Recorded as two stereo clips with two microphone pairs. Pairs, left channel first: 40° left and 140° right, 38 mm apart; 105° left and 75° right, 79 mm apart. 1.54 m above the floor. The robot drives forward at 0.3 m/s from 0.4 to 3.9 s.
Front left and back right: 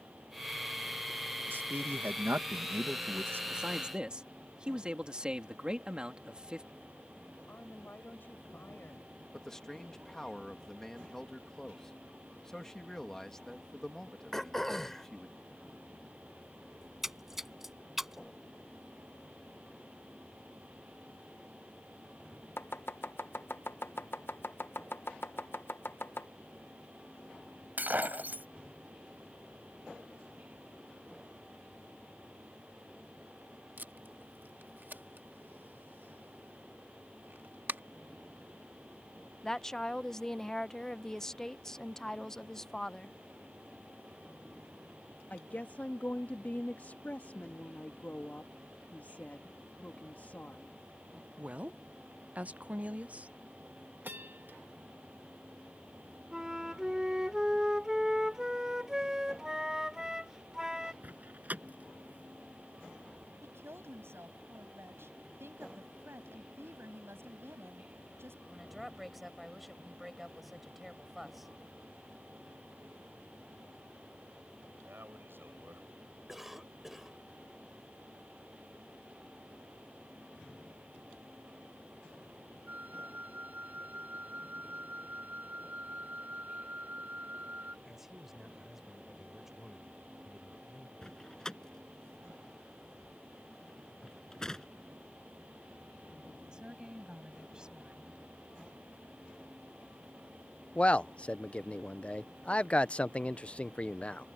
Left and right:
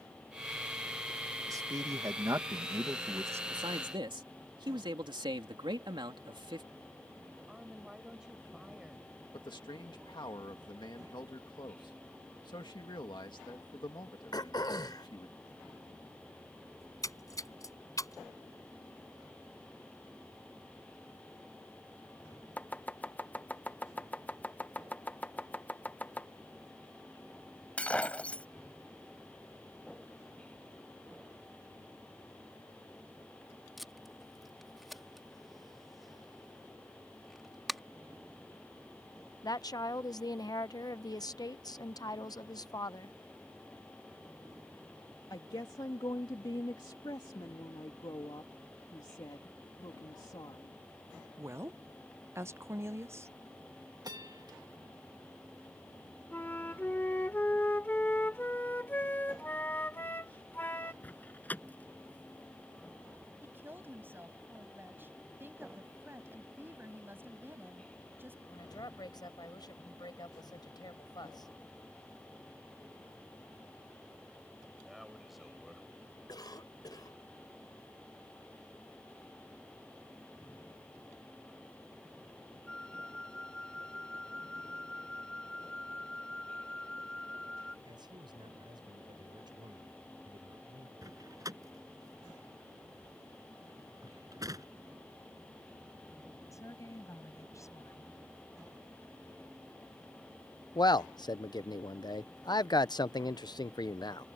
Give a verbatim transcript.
Speedy had not been able to withstand. Besides this, he was able to save the great amount of fifty. Armin, why don't you fire? But the strange power of the man held her close, so she realized that for the moment at least, she would. That child is the inheritor of the estates and titles of his father. I guess I'm going to be an expressman when I grow up, he said, looking sorry. Well? Asked Cornelius. Up, I wish it wouldn't break up with such a terrible fuss. Now it is over. As he was now the husband of a rich woman, Sergei Ivanovich smiled. Well, said McGivney one day, I've got something interesting for you now.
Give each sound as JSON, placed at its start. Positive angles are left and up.
{"t": 1.5, "sound": "a man speaking", "azimuth_deg": -115}
{"t": 3.5, "sound": "a man speaking", "azimuth_deg": -70}
{"t": 7.5, "sound": "a woman speaking", "azimuth_deg": 10}
{"t": 9.3, "sound": "a man speaking", "azimuth_deg": 115}
{"t": 14.3, "sound": "throat clearing", "azimuth_deg": 120}
{"t": 16.8, "sound": "a splash", "azimuth_deg": 140}
{"t": 22.6, "sound": "chopping", "azimuth_deg": 35}
{"t": 27.8, "sound": "breaking glass", "azimuth_deg": 180}
{"t": 33.8, "sound": "tape being pulled", "azimuth_deg": -165}
{"t": 39.4, "sound": "a woman speaking", "azimuth_deg": 110}
{"t": 45.3, "sound": "a woman speaking", "azimuth_deg": 80}
{"t": 51.4, "sound": "a woman speaking", "azimuth_deg": -105}
{"t": 54.0, "sound": "a bell", "azimuth_deg": -105}
{"t": 56.3, "sound": "a flute", "azimuth_deg": 150}
{"t": 61.0, "sound": "a door slam", "azimuth_deg": 175}
{"t": 63.4, "sound": "a woman speaking", "azimuth_deg": -135}
{"t": 68.5, "sound": "a woman speaking", "azimuth_deg": 135}
{"t": 74.8, "sound": "a man speaking", "azimuth_deg": -165}
{"t": 76.3, "sound": "a cough", "azimuth_deg": 135}
{"t": 82.7, "sound": "a flute", "azimuth_deg": -175}
{"t": 87.8, "sound": "a man speaking", "azimuth_deg": -55}
{"t": 91.0, "sound": "a door slam", "azimuth_deg": -35}
{"t": 96.5, "sound": "a woman speaking", "azimuth_deg": 150}
{"t": 100.8, "sound": "a man speaking", "azimuth_deg": 95}